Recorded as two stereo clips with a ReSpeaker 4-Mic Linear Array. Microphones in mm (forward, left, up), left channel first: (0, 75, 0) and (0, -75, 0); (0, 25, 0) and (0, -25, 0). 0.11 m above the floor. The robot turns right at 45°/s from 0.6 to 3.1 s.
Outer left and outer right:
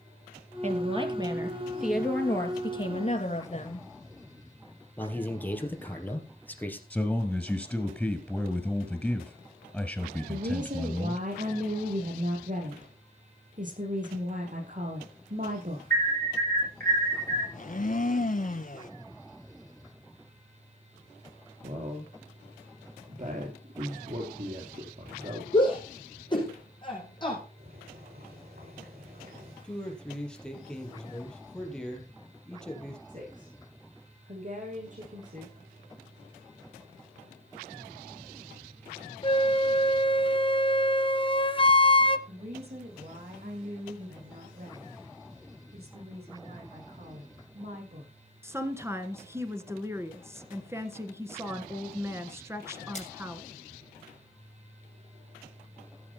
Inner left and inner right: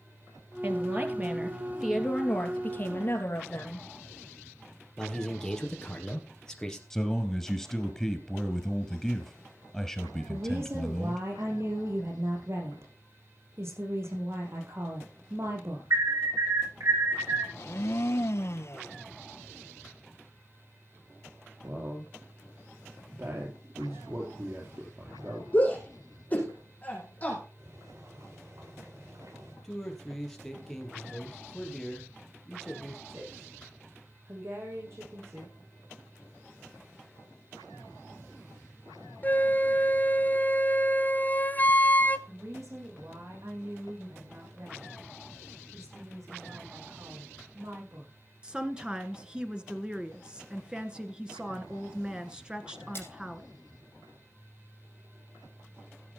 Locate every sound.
0.6 s a woman speaking: 60° right, 2 m; by 3.9 s 55° left, 2 m
5.0 s a man speaking: 10° left (ahead or behind), 2.5 m
6.9 s a man speaking: 5° left (ahead or behind), 1.6 m
10.3 s a woman speaking: 55° right (ahead or behind), 8 m
15.9 s an alarm: 80° right, 8 m
17.5 s a blender: 60° left (ahead or behind), 0.7 m
21.6 s a man speaking: 50° right (ahead or behind), 3 m
25.5 s a shout: 30° left (ahead or behind), 5 m
27.6 s boiling: 75° right (ahead or behind), 9 m
29.6 s a man speaking: 5° left (ahead or behind), 3 m
33.1 s a woman speaking: 60° right (ahead or behind), 6.5 m
39.2 s a flute: 35° left (ahead or behind), 0.7 m
42.3 s a woman speaking: 80° right, 7 m
48.4 s a woman speaking: 15° right (ahead or behind), 1.4 m
52.9 s a splash: 45° left (ahead or behind), 4.5 m